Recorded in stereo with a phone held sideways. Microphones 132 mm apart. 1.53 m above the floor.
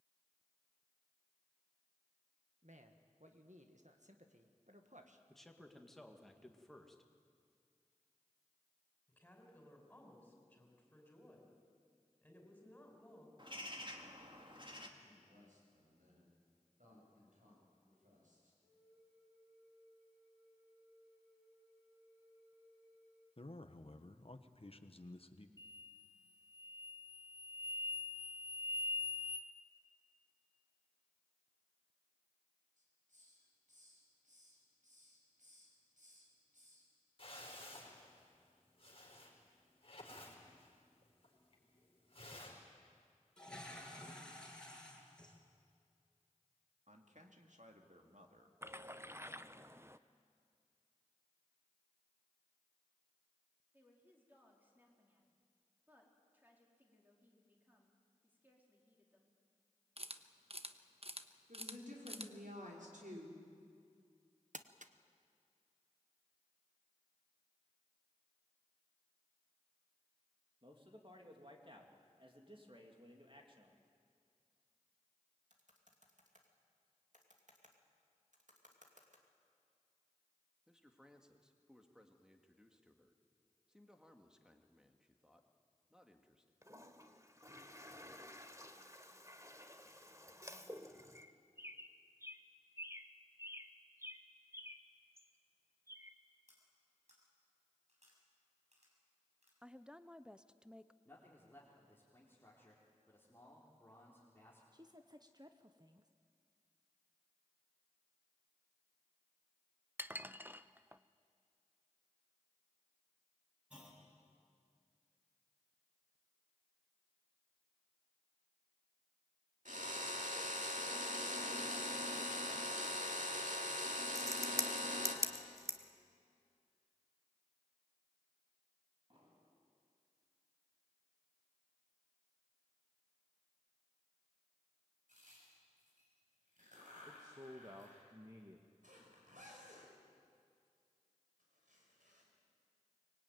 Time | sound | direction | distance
2.6 | a man speaking | 65° right (ahead or behind) | 1.6 m
5.3 | a man speaking | centre (ahead or behind) | 2.0 m
9.1 | a woman speaking | 10° left (ahead or behind) | 5.5 m
13.4 | a bird | 40° right (ahead or behind) | 2.0 m
15.0 | a man speaking | 75° right (ahead or behind) | 9.5 m
18.6 | a flute | 20° right (ahead or behind) | 5.5 m
23.4 | a man speaking | 45° left (ahead or behind) | 1.3 m
25.6 | an explosion | 25° right (ahead or behind) | 1.5 m
32.8 | a hiss | 75° right (ahead or behind) | 5 m
37.2 | a whoosh | 45° left (ahead or behind) | 5 m
43.4 | a toilet flushing | 5° left (ahead or behind) | 4 m
46.9 | a man speaking | 70° right (ahead or behind) | 2 m
48.6 | a splash | 20° right (ahead or behind) | 0.6 m
53.7 | a woman speaking | 15° right (ahead or behind) | 4 m
60.0 | a camera shutter | 50° right (ahead or behind) | 0.9 m
61.5 | a woman speaking | 80° right | 5 m
64.5 | crumpling | 70° right (ahead or behind) | 0.9 m
70.6 | a man speaking | 40° right (ahead or behind) | 3 m
75.5 | typing on a keyboard | 65° right (ahead or behind) | 2.5 m
80.7 | a man speaking | 5° right (ahead or behind) | 1.9 m
86.6 | a toilet flushing | 25° right (ahead or behind) | 1.3 m
91.2 | a bird | 20° right (ahead or behind) | 1.1 m
96.5 | cutlery clinking | 60° right (ahead or behind) | 6.5 m
99.6 | a woman speaking | 5° right (ahead or behind) | 0.6 m
101.0 | a man speaking | 15° left (ahead or behind) | 3.5 m
104.7 | a woman speaking | 30° right (ahead or behind) | 0.7 m
110.0 | dishes clattering | 15° right (ahead or behind) | 0.5 m
113.7 | a clunk | 10° right (ahead or behind) | 5.5 m
119.7 | a drill | 75° right (ahead or behind) | 2.5 m
124.2 | a crack | 25° right (ahead or behind) | 1.3 m
129.1 | an explosion | 45° right (ahead or behind) | 9.5 m
135.1 | a crack | 75° right (ahead or behind) | 9 m
137.1 | a man speaking | 30° right (ahead or behind) | 1.5 m
138.8 | a zipper | 80° right | 5.5 m